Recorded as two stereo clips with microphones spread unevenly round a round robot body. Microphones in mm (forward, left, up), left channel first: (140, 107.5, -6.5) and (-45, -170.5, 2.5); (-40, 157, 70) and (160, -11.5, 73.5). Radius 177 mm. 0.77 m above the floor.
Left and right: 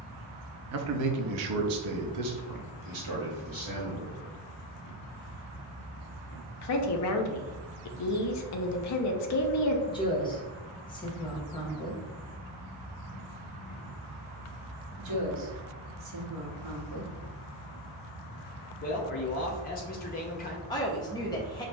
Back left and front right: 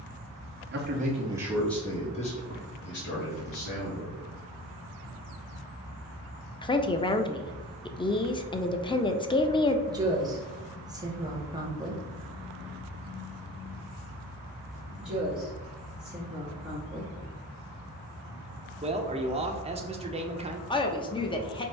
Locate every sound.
0.7 s a man speaking: 80° right, 0.7 m; by 4.3 s 175° left, 1.8 m
6.6 s a woman speaking: 70° left, 0.5 m
9.9 s a woman speaking: 10° left, 1.0 m
15.0 s a woman speaking: 130° right, 1.3 m
18.8 s a man speaking: 15° left, 0.6 m
20.7 s a woman speaking: 110° left, 0.6 m